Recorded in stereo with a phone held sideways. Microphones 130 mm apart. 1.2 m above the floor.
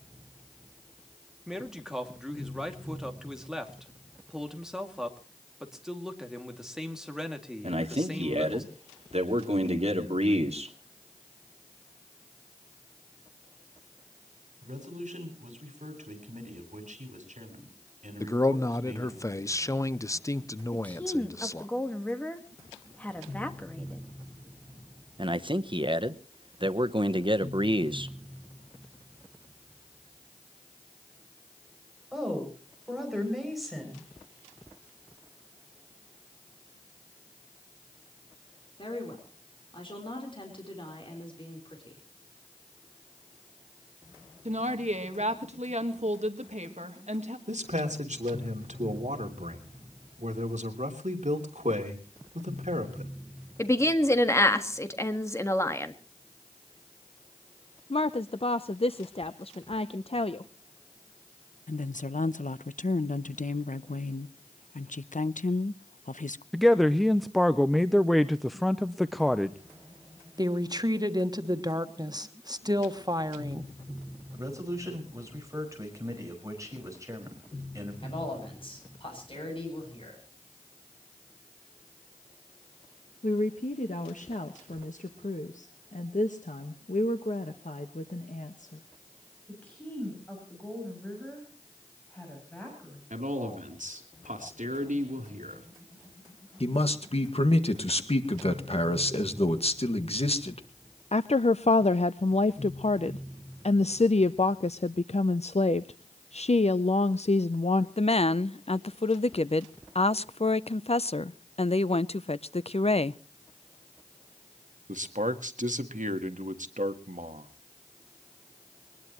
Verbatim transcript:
Merezhikov drew his right foot up to his left, pulled himself up, but still looked at him with the same serenity. And I think he added that we're going to get a breeze. The resolution was referred to a committee of which he was chairman. The girl nodded her face, showing distinct annoyance and dislike. The king of the Golden River had evaporated. And I think he added that we're going to get a breeze. Oh, Brother Mason. Very well. I shall not attempt to deny Emma's being pretty. Thénardier rapidly unfolded the paper and... This passage led him to a water brink, where there was a roughly built quay with a parapet. It begins in an ass, it ends in a lion. Martha's the boss of this establishment, I can tell you. And then Sir Launcelot returned unto Dame Bragwaine, and she thanked him of his... Together he and Spargo made their way to the front of the cottage. They retreated into the darkness, still firing. The resolution was referred to a committee of which he was chairman. In At all events, posterity will hear it. We repeated our shouts for Mister Prues, and this time we were gratified with an answer. The king of the Golden River had evaporated. At all events, posterity will hear it. He must be permitted to speak of that Paris as though it still existed. After her father had from life departed, and the city of Bacchus had become enslaved, she, a long season wandered. The man, at the foot of the gibbet, asked for a confessor, and they went to fetch the curé. The sparks disappeared into its dark maw.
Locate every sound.
1.5 s a man speaking: 5° right (ahead or behind), 2.5 m
7.6 s a man speaking: 55° right (ahead or behind), 2 m
14.6 s a man speaking: 70° right (ahead or behind), 5.5 m
18.2 s a man speaking: 25° left (ahead or behind), 0.6 m
20.7 s a woman speaking: 10° left (ahead or behind), 1.7 m
25.2 s a man speaking: 40° right (ahead or behind), 0.9 m
32.1 s a woman speaking: centre (ahead or behind), 7 m
38.8 s a woman speaking: 40° left (ahead or behind), 4 m
44.5 s a woman speaking: 60° right (ahead or behind), 1.6 m
47.5 s a man speaking: 65° right (ahead or behind), 3 m
53.6 s a woman speaking: 20° left (ahead or behind), 1.6 m
57.9 s a woman speaking: 50° left (ahead or behind), 0.6 m
61.7 s a woman speaking: 80° left, 0.7 m
66.5 s a man speaking: centre (ahead or behind), 0.7 m
70.4 s a woman speaking: 30° right (ahead or behind), 1.3 m
74.3 s a man speaking: 25° right (ahead or behind), 5.5 m
78.0 s a man speaking: 45° left (ahead or behind), 8 m
83.2 s a woman speaking: 80° left, 1.4 m
89.5 s a woman speaking: 15° left (ahead or behind), 7 m
93.1 s a man speaking: 80° right, 3.5 m
96.6 s a man speaking: 50° left (ahead or behind), 1.7 m
101.1 s a woman speaking: 60° left (ahead or behind), 0.5 m
108.0 s a woman speaking: 55° left (ahead or behind), 0.6 m
114.9 s a man speaking: 80° right, 1.5 m